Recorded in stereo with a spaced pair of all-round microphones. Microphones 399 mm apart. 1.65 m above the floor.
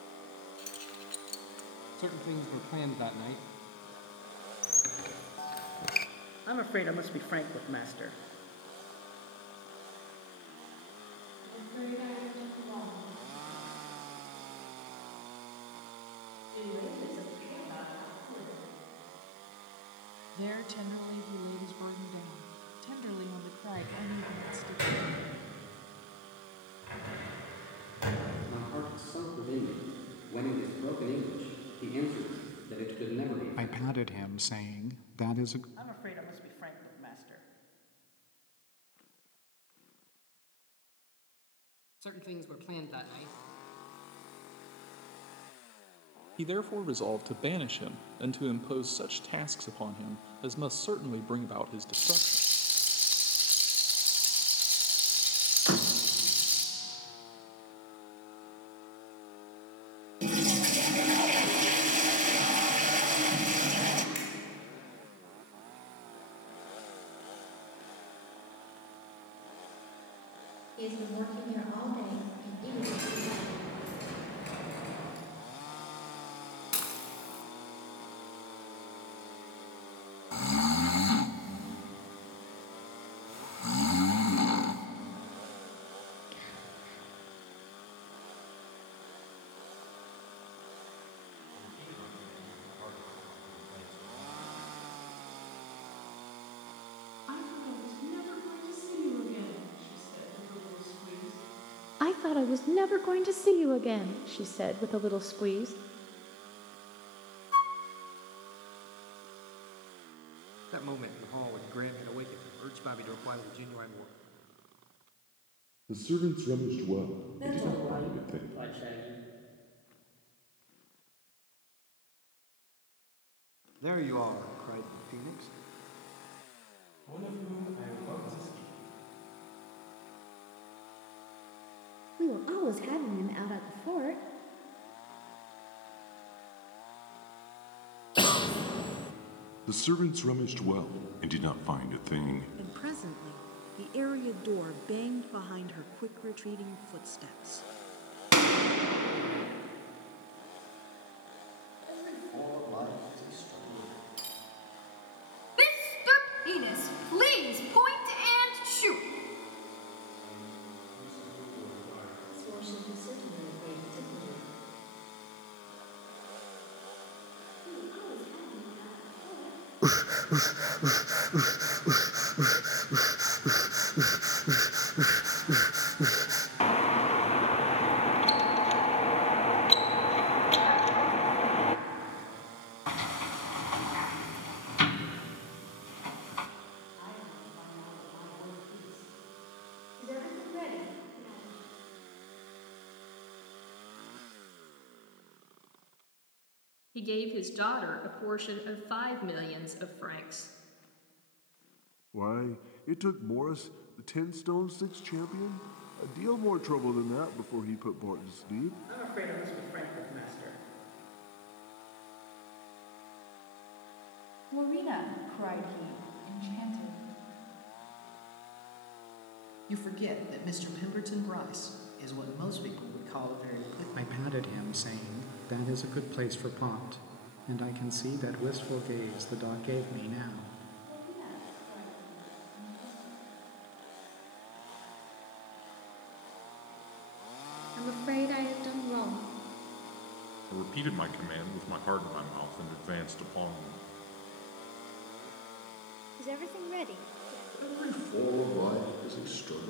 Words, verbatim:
Certain things were planned that night. I'm afraid I must be frank with Master. I'm afraid I have too long. There tenderly he laid his burden down, tenderly on the crag uneven and sticky. My heart sunk within me, when in his broken English he answered that it could never be. I patted him, saying, that is a... I'm afraid I must be frank with Master. Certain things were planned that night. He therefore resolved to banish him, and to impose such tasks upon him as must certainly bring about his destruction. He has been working here all day, and eating. I thought I was never going to see you again, she said with a little squeeze. That moment in the hall when Graham had awakened him urged Bobby to reply with a genuine word. The servants rummaged well. That's all right, replied Shaggy. There you are, cried the Phoenix. One of whom I love to speak. We were always having him out at the fort. The servants rummaged well and did not find a thing. And presently, the area door banged behind her quick retreating footsteps. Mister Penis, please point and shoot! He gave his daughter a portion of five millions of francs. Why, it took Morris, the ten stone six champion, a deal more trouble than that before he put Bart to sleep. I'm afraid I must be frank with Master. Lorena, cried he, enchanted. You forget that Mister Pemberton Bryce is what most people would call a very quick. I patted him, saying, that is a good place for Pont, and I can see that wistful gaze the dog gave me now. I'm afraid I have done wrong. I repeated my command with my heart in my mouth and advanced upon them. Is everything ready? Every fall of life is a struggle.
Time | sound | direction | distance
0.6 | keys jangling | 40° left (ahead or behind) | 1.3 m
2.0 | a man speaking | 60° left (ahead or behind) | 0.8 m
4.6 | a squeak | 25° left (ahead or behind) | 0.5 m
6.5 | a man speaking | 30° left (ahead or behind) | 1.4 m
11.4 | a woman speaking | 65° left (ahead or behind) | 7 m
16.5 | a woman speaking | 75° left (ahead or behind) | 7.5 m
20.4 | a woman speaking | 60° right (ahead or behind) | 1.1 m
23.8 | a cupboard door | 80° right | 5.5 m
28.5 | a man speaking | 20° left (ahead or behind) | 3.5 m
33.6 | a man speaking | 55° left (ahead or behind) | 0.6 m
35.8 | a man speaking | 75° left (ahead or behind) | 2 m
42.0 | a man speaking | 45° left (ahead or behind) | 1.5 m
46.4 | a man speaking | 15° right (ahead or behind) | 0.6 m
51.9 | a rattle | 5° right (ahead or behind) | 2.5 m
55.6 | a door slam | 35° right (ahead or behind) | 1.1 m
60.2 | a toilet flushing | 20° right (ahead or behind) | 1.5 m
64.2 | a finger snap | 70° right (ahead or behind) | 4 m
70.8 | a woman speaking | 20° left (ahead or behind) | 7 m
72.6 | a dropped coin | 25° left (ahead or behind) | 6.5 m
76.7 | dishes clattering | 45° left (ahead or behind) | 1.7 m
80.3 | snoring | 40° left (ahead or behind) | 0.7 m
86.3 | whispering | 20° left (ahead or behind) | 2.5 m
91.5 | a man speaking | 20° right (ahead or behind) | 7 m
97.3 | a woman speaking | 45° right (ahead or behind) | 3.5 m
102.0 | a woman speaking | centre (ahead or behind) | 0.7 m
107.5 | a flute | 35° left (ahead or behind) | 1.0 m
110.7 | a man speaking | 45° right (ahead or behind) | 1.2 m
115.9 | a man speaking | 20° right (ahead or behind) | 1.4 m
117.4 | a man speaking | 20° right (ahead or behind) | 5 m
123.8 | a man speaking | 50° right (ahead or behind) | 1.3 m
127.1 | a man speaking | 15° left (ahead or behind) | 10 m
132.2 | a woman speaking | 20° right (ahead or behind) | 1.2 m
138.2 | an explosion | 10° left (ahead or behind) | 0.8 m
139.7 | a man speaking | 60° left (ahead or behind) | 1.0 m
142.6 | a woman speaking | 35° right (ahead or behind) | 0.6 m
148.3 | a gunshot | 50° right (ahead or behind) | 1.7 m
151.8 | a man speaking | 75° right (ahead or behind) | 4.5 m
154.2 | cutlery clinking | 55° right (ahead or behind) | 2.0 m
155.6 | a shout | 35° left (ahead or behind) | 1.5 m
160.2 | a man speaking | 15° left (ahead or behind) | 5.5 m
162.3 | a woman speaking | 15° right (ahead or behind) | 7 m
167.7 | a woman speaking | 15° left (ahead or behind) | 6.5 m
169.8 | breathing | 10° right (ahead or behind) | 0.6 m
176.6 | a doorbell | 15° left (ahead or behind) | 1.0 m
182.9 | a sliding door | 50° left (ahead or behind) | 1.2 m
187.0 | a man speaking | 85° left | 5 m
190.0 | a woman speaking | 5° right (ahead or behind) | 8.5 m
196.9 | a woman speaking | 35° left (ahead or behind) | 1.8 m
202.1 | a man speaking | 55° left (ahead or behind) | 0.5 m
208.9 | a man speaking | 30° right (ahead or behind) | 6 m
214.5 | a woman speaking | 80° left | 3.5 m
219.7 | a man speaking | 65° left (ahead or behind) | 2.5 m
223.9 | a man speaking | 35° right (ahead or behind) | 1.4 m
230.8 | a woman speaking | 80° left | 7.5 m
237.8 | a woman speaking | 25° right (ahead or behind) | 1.5 m
240.5 | a man speaking | 35° left (ahead or behind) | 1.3 m
246.2 | a woman speaking | 20° right (ahead or behind) | 1.0 m
247.5 | a man speaking | 40° left (ahead or behind) | 2.5 m